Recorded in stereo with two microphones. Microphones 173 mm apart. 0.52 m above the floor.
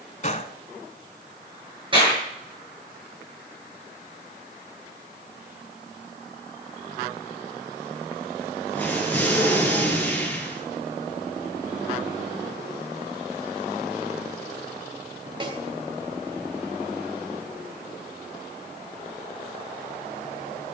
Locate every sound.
0.2 s a gunshot: 45° left (ahead or behind), 0.9 m
1.9 s a clap: 30° right (ahead or behind), 8.5 m
8.7 s an explosion: 10° left (ahead or behind), 5.5 m
15.4 s a snare drum: 30° right (ahead or behind), 3 m